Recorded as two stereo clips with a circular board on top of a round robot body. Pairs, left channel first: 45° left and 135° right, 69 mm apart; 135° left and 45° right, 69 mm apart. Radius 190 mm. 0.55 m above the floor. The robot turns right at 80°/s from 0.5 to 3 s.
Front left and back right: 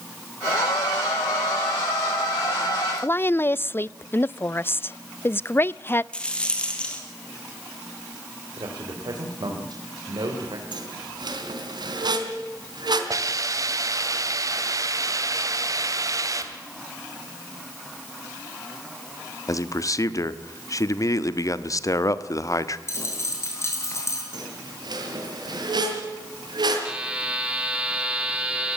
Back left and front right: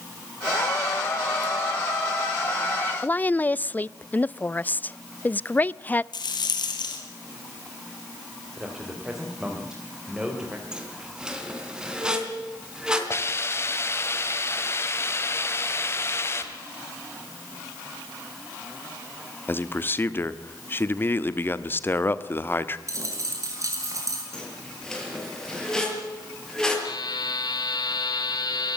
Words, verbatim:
A lion lay asleep in the forest, his great head. But up to the present moment, no direct. As he perceived her, she'd immediately begun to stare up through the high tree.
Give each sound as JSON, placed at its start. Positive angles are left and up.
{"t": 3.0, "sound": "a woman speaking", "azimuth_deg": 80, "distance_m": 0.6}
{"t": 6.1, "sound": "a rattle", "azimuth_deg": 120, "distance_m": 3.0}
{"t": 8.6, "sound": "a man speaking", "azimuth_deg": -130, "distance_m": 3.5}
{"t": 10.7, "sound": "a squeak", "azimuth_deg": -125, "distance_m": 3.5}
{"t": 13.1, "sound": "a hiss", "azimuth_deg": -170, "distance_m": 2.5}
{"t": 19.5, "sound": "a man speaking", "azimuth_deg": 75, "distance_m": 1.5}
{"t": 22.9, "sound": "a dropped coin", "azimuth_deg": -5, "distance_m": 7.0}
{"t": 24.3, "sound": "a squeak", "azimuth_deg": -145, "distance_m": 5.5}
{"t": 26.9, "sound": "a buzzer", "azimuth_deg": 150, "distance_m": 3.0}